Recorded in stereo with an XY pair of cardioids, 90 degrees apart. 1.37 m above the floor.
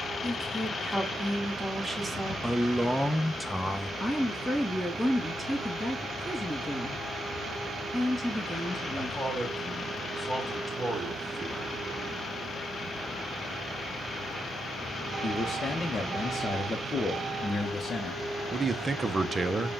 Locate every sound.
0.2 s a woman speaking: 10° right, 1.7 m
2.4 s a man speaking: 5° left, 0.7 m
4.0 s a woman speaking: 20° left, 2 m
8.9 s a man speaking: 10° left, 2 m
15.2 s a man speaking: 35° left, 0.7 m
18.5 s a man speaking: 30° right, 0.6 m